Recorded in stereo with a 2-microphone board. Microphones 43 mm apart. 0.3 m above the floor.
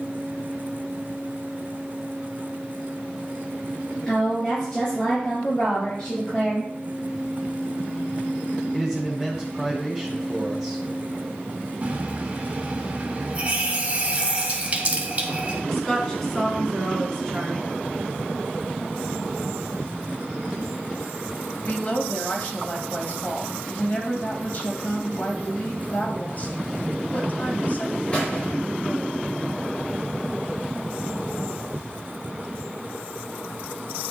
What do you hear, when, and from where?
4.1 s a woman speaking: 30° left (ahead or behind), 4 m
8.7 s a man speaking: centre (ahead or behind), 1.2 m
11.8 s a running tap: 30° right (ahead or behind), 1.2 m
15.7 s a woman speaking: 10° left (ahead or behind), 3 m
21.7 s a woman speaking: 45° left (ahead or behind), 1.5 m
28.1 s a squeak: 30° left (ahead or behind), 3.5 m